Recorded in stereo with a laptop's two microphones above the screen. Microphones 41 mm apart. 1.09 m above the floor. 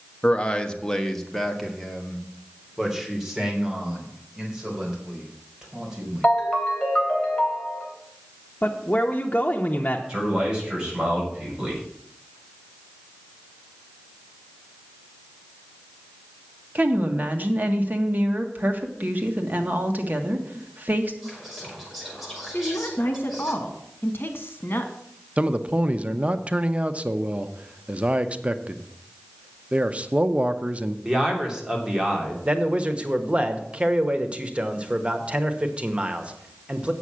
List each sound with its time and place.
0.2 s a man speaking: 30° left (ahead or behind), 1.2 m; by 6.3 s 20° right (ahead or behind), 5 m
6.2 s a ringtone: 25° left (ahead or behind), 3 m
8.6 s a man speaking: 40° left (ahead or behind), 0.7 m
10.1 s a man speaking: 25° right (ahead or behind), 6.5 m
16.8 s a woman speaking: 45° right (ahead or behind), 1.5 m
21.2 s whispering: 5° right (ahead or behind), 6 m
22.5 s a woman speaking: 60° left (ahead or behind), 1.7 m
25.4 s a man speaking: 30° right (ahead or behind), 0.5 m
31.1 s a man speaking: 15° right (ahead or behind), 2.5 m
32.5 s a man speaking: 30° right (ahead or behind), 0.9 m